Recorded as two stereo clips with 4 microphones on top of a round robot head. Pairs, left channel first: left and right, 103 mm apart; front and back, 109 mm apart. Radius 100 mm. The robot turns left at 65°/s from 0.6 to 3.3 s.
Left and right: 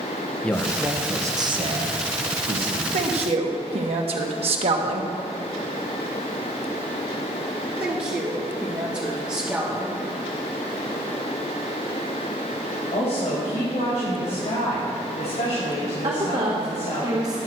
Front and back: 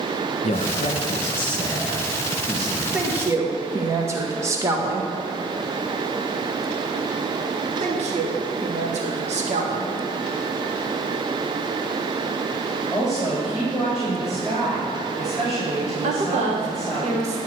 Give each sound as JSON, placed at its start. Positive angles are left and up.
{"t": 0.4, "sound": "a man speaking", "azimuth_deg": 10, "distance_m": 1.3}
{"t": 2.9, "sound": "a woman speaking", "azimuth_deg": -90, "distance_m": 1.2}
{"t": 7.8, "sound": "a woman speaking", "azimuth_deg": -170, "distance_m": 1.9}
{"t": 12.9, "sound": "a woman speaking", "azimuth_deg": 95, "distance_m": 3.5}
{"t": 16.0, "sound": "a woman speaking", "azimuth_deg": -150, "distance_m": 1.0}